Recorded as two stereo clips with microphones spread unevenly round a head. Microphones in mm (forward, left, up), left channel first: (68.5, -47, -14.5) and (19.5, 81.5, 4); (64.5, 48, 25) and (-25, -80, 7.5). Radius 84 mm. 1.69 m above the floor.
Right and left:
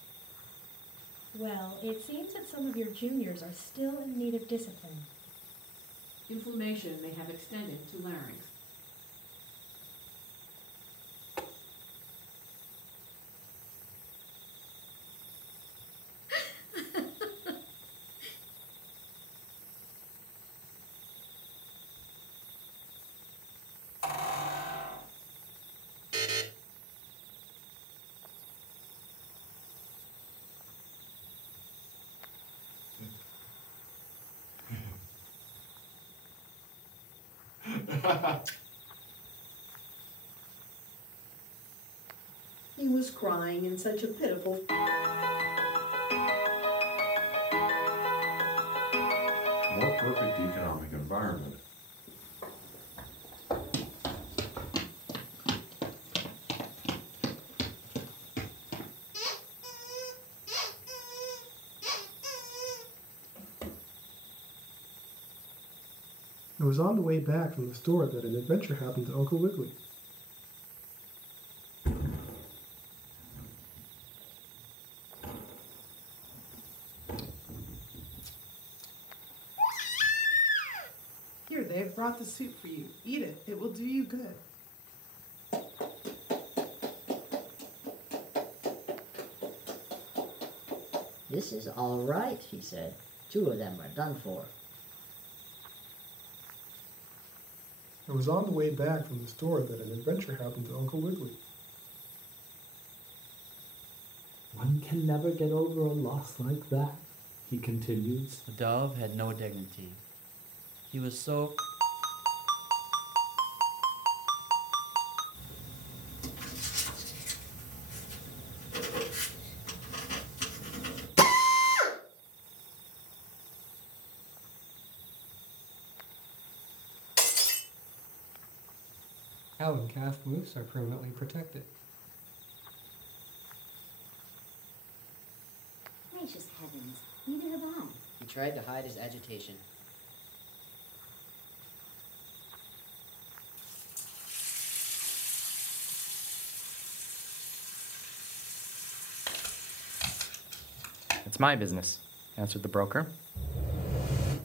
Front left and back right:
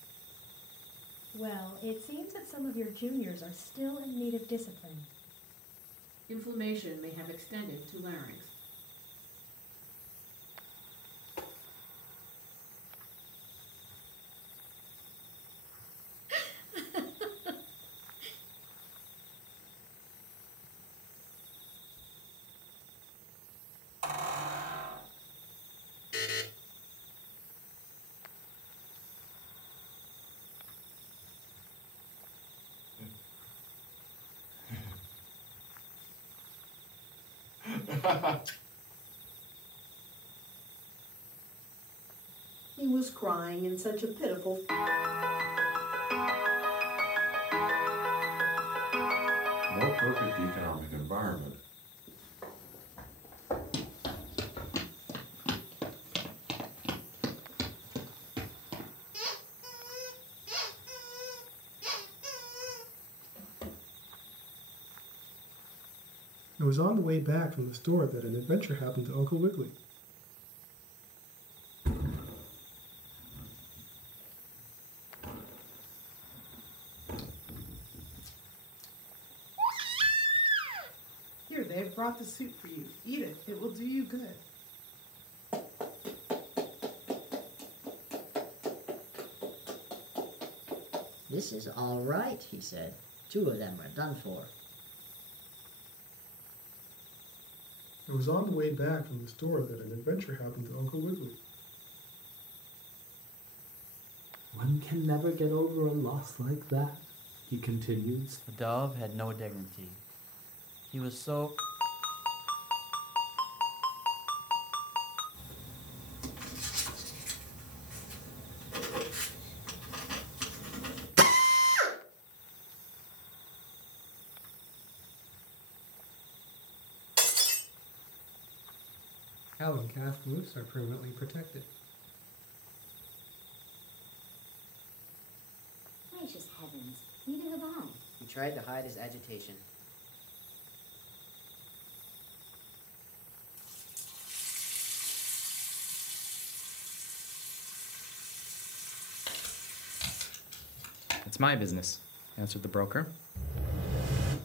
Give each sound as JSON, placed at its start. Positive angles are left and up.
{"t": 1.3, "sound": "a woman speaking", "azimuth_deg": -15, "distance_m": 1.9}
{"t": 6.3, "sound": "a woman speaking", "azimuth_deg": -105, "distance_m": 2.0}
{"t": 11.4, "sound": "tapping", "azimuth_deg": 25, "distance_m": 1.9}
{"t": 16.3, "sound": "a giggle", "azimuth_deg": -80, "distance_m": 1.1}
{"t": 22.0, "sound": "a squeak", "azimuth_deg": -85, "distance_m": 2.0}
{"t": 26.1, "sound": "a buzzer", "azimuth_deg": 60, "distance_m": 1.9}
{"t": 33.0, "sound": "laughter", "azimuth_deg": -35, "distance_m": 5.0}
{"t": 38.5, "sound": "a splash", "azimuth_deg": 5, "distance_m": 1.5}
{"t": 42.8, "sound": "a woman speaking", "azimuth_deg": -45, "distance_m": 5.0}
{"t": 44.7, "sound": "a piano", "azimuth_deg": -35, "distance_m": 1.1}
{"t": 49.7, "sound": "a man speaking", "azimuth_deg": -90, "distance_m": 2.0}
{"t": 52.1, "sound": "footsteps", "azimuth_deg": -30, "distance_m": 3.5}
{"t": 53.7, "sound": "running footsteps", "azimuth_deg": 5, "distance_m": 3.0}
{"t": 59.1, "sound": "a squeak", "azimuth_deg": -40, "distance_m": 4.5}
{"t": 63.4, "sound": "a drawer", "azimuth_deg": -5, "distance_m": 3.0}
{"t": 66.6, "sound": "a man speaking", "azimuth_deg": -155, "distance_m": 1.3}
{"t": 71.8, "sound": "a thud", "azimuth_deg": -95, "distance_m": 3.0}
{"t": 77.0, "sound": "chewing", "azimuth_deg": -5, "distance_m": 1.5}
{"t": 79.6, "sound": "a baby crying", "azimuth_deg": -75, "distance_m": 0.6}
{"t": 81.5, "sound": "a woman speaking", "azimuth_deg": -10, "distance_m": 2.0}
{"t": 85.5, "sound": "running footsteps", "azimuth_deg": -45, "distance_m": 4.5}
{"t": 91.3, "sound": "a man speaking", "azimuth_deg": -155, "distance_m": 1.4}
{"t": 98.1, "sound": "a man speaking", "azimuth_deg": 45, "distance_m": 1.9}
{"t": 104.5, "sound": "a man speaking", "azimuth_deg": -145, "distance_m": 0.7}
{"t": 108.5, "sound": "a man speaking", "azimuth_deg": 145, "distance_m": 0.5}
{"t": 111.6, "sound": "a ringtone", "azimuth_deg": 110, "distance_m": 0.7}
{"t": 115.3, "sound": "writing", "azimuth_deg": -40, "distance_m": 6.0}
{"t": 121.2, "sound": "a drill", "azimuth_deg": -125, "distance_m": 1.8}
{"t": 127.2, "sound": "breaking glass", "azimuth_deg": -65, "distance_m": 2.5}
{"t": 129.6, "sound": "a man speaking", "azimuth_deg": 80, "distance_m": 1.0}
{"t": 136.1, "sound": "a woman speaking", "azimuth_deg": -45, "distance_m": 6.0}
{"t": 138.2, "sound": "a man speaking", "azimuth_deg": -20, "distance_m": 1.5}
{"t": 143.6, "sound": "a running tap", "azimuth_deg": -35, "distance_m": 3.5}
{"t": 149.3, "sound": "crumpling", "azimuth_deg": 0, "distance_m": 2.5}
{"t": 151.3, "sound": "a man speaking", "azimuth_deg": 30, "distance_m": 0.6}
{"t": 153.3, "sound": "an explosion", "azimuth_deg": -125, "distance_m": 2.5}